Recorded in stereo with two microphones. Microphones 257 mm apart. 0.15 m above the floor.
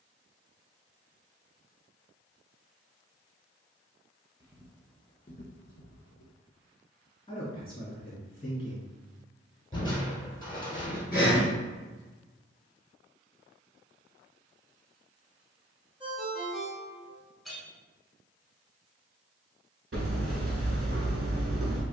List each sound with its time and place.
4.4 s footsteps: 10° right (ahead or behind), 1.0 m; by 6.3 s 80° left, 1.0 m
7.3 s a man speaking: 20° left (ahead or behind), 1.7 m
9.7 s crushing: 15° left (ahead or behind), 1.7 m
11.1 s breathing: 40° left (ahead or behind), 1.3 m
16.0 s a ringtone: 5° right (ahead or behind), 1.5 m
17.4 s a clink: centre (ahead or behind), 0.8 m
19.9 s hammering: 55° right (ahead or behind), 0.7 m